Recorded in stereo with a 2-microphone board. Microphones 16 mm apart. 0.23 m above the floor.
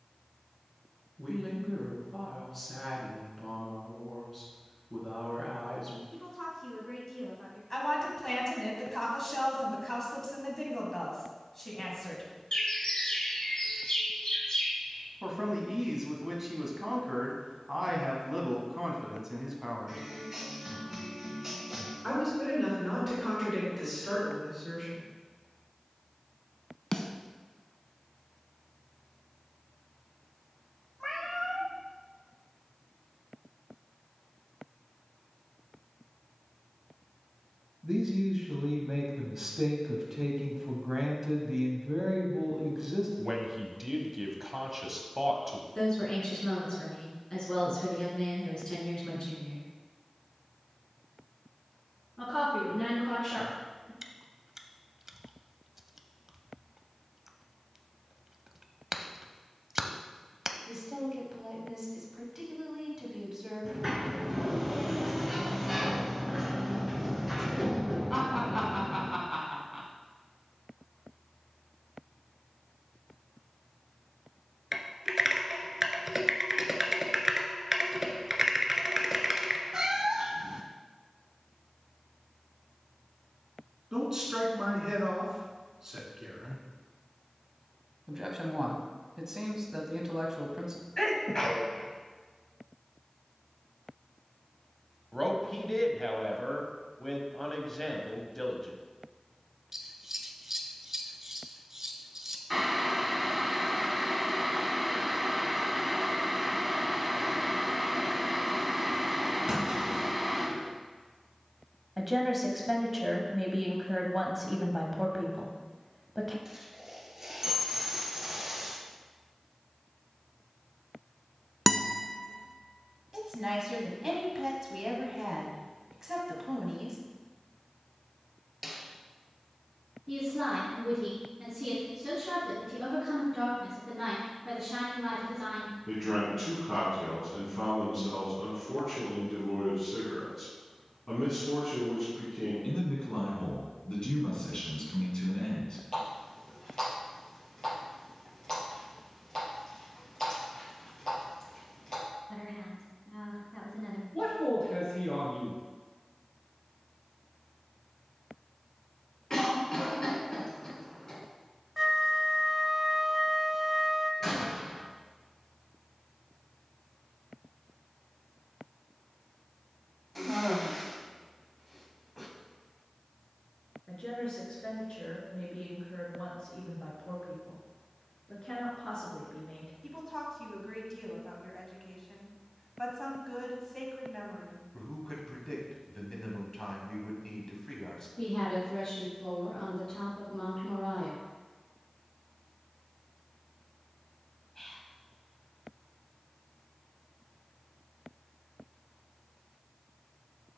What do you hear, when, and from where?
1.2 s a woman speaking: 15° left (ahead or behind), 2.5 m
6.1 s a woman speaking: 35° left (ahead or behind), 1.9 m
7.7 s a woman speaking: 15° left (ahead or behind), 2.0 m
12.5 s a bird: 45° left (ahead or behind), 1.4 m
15.2 s a man speaking: 15° right (ahead or behind), 1.4 m
19.9 s a guitar: 15° right (ahead or behind), 3 m
22.0 s a woman speaking: 5° left (ahead or behind), 3.5 m
26.9 s a snare drum: 40° left (ahead or behind), 0.7 m
31.0 s a cat meowing: 35° left (ahead or behind), 2.5 m
37.8 s a man speaking: 20° right (ahead or behind), 1.2 m
43.2 s a man speaking: 10° right (ahead or behind), 1.0 m
45.8 s a woman speaking: 50° left (ahead or behind), 3 m
52.2 s a woman speaking: 30° left (ahead or behind), 3 m
54.0 s chewing: 25° right (ahead or behind), 0.5 m
60.7 s a woman speaking: 30° right (ahead or behind), 1.6 m
63.6 s a sliding door: centre (ahead or behind), 2.5 m
68.1 s laughter: 5° left (ahead or behind), 2 m
74.7 s typing on a keyboard: 10° right (ahead or behind), 0.7 m
79.7 s a cat meowing: 45° right (ahead or behind), 0.7 m
83.9 s a man speaking: 35° right (ahead or behind), 2.5 m
88.1 s a man speaking: 30° right (ahead or behind), 1.1 m
91.0 s a sneeze: 35° left (ahead or behind), 1.3 m
95.1 s a man speaking: 15° left (ahead or behind), 1.0 m
99.7 s scissors: 30° right (ahead or behind), 0.6 m
102.5 s boiling: 10° right (ahead or behind), 0.8 m
109.5 s a clunk: 35° right (ahead or behind), 2.5 m
112.0 s a woman speaking: 10° right (ahead or behind), 1.1 m
116.5 s a dropped coin: 25° right (ahead or behind), 2 m
121.7 s a guitar: centre (ahead or behind), 0.6 m
123.1 s a woman speaking: 30° right (ahead or behind), 1.6 m
128.6 s a snare drum: 15° right (ahead or behind), 1.3 m
130.1 s a woman speaking: 5° right (ahead or behind), 2.5 m
135.9 s a man speaking: 15° left (ahead or behind), 2.5 m
142.6 s a man speaking: 55° left (ahead or behind), 2 m
145.9 s a running tap: 30° left (ahead or behind), 3.5 m
152.3 s a woman speaking: 25° left (ahead or behind), 1.9 m
154.1 s a man speaking: 65° left (ahead or behind), 3.5 m
159.3 s a cough: 40° left (ahead or behind), 2.5 m
161.8 s a flute: 15° right (ahead or behind), 1.0 m
164.2 s a door slam: 20° left (ahead or behind), 3 m
170.2 s a cough: 5° left (ahead or behind), 1.7 m
173.9 s a woman speaking: 65° left (ahead or behind), 3 m
179.8 s a woman speaking: 15° left (ahead or behind), 1.5 m
184.7 s a man speaking: 30° left (ahead or behind), 1.7 m
188.2 s a woman speaking: 60° left (ahead or behind), 2.5 m
194.6 s whispering: 30° left (ahead or behind), 1.6 m